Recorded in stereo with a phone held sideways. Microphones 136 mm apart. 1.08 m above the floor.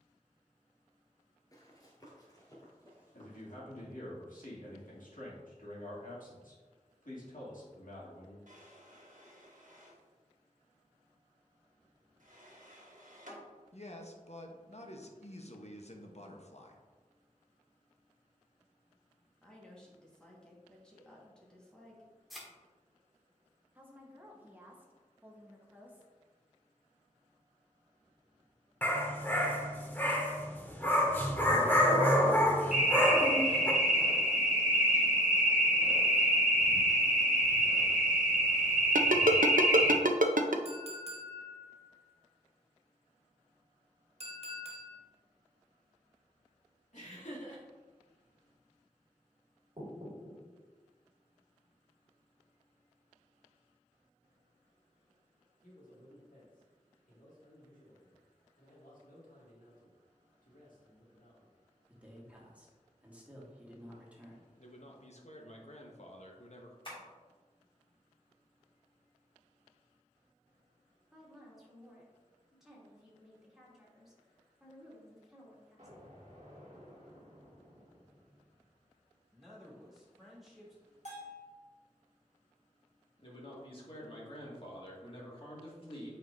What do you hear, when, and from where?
1.5 s running footsteps: 25° left (ahead or behind), 1.2 m; by 3.6 s 20° left (ahead or behind), 2.5 m
3.1 s a man speaking: 80° left, 2.5 m
8.5 s a drawer: 70° right (ahead or behind), 1.4 m
13.7 s a man speaking: 55° left (ahead or behind), 0.8 m
19.4 s a woman speaking: 5° left (ahead or behind), 1.3 m
22.3 s a thud: centre (ahead or behind), 1.3 m
23.8 s a woman speaking: 15° right (ahead or behind), 0.9 m
28.8 s a dog barking: 15° left (ahead or behind), 0.9 m
32.7 s an alarm: 65° left (ahead or behind), 2 m
39.0 s a ringtone: 90° right, 0.5 m
40.6 s a clink: 50° right (ahead or behind), 1.4 m
46.9 s laughter: 60° left (ahead or behind), 2 m
49.8 s knocking: 50° right (ahead or behind), 2.5 m
55.6 s a man speaking: 85° left, 1.9 m
61.9 s a man speaking: 10° right (ahead or behind), 1.5 m
64.6 s a man speaking: 55° left (ahead or behind), 1.0 m
66.8 s tapping: 40° left (ahead or behind), 1.9 m
71.1 s a woman speaking: 5° right (ahead or behind), 2.0 m
75.8 s an explosion: 55° right (ahead or behind), 2 m
79.3 s a man speaking: centre (ahead or behind), 2.5 m
81.0 s a bell: 55° left (ahead or behind), 1.7 m
83.2 s a man speaking: 40° left (ahead or behind), 1.8 m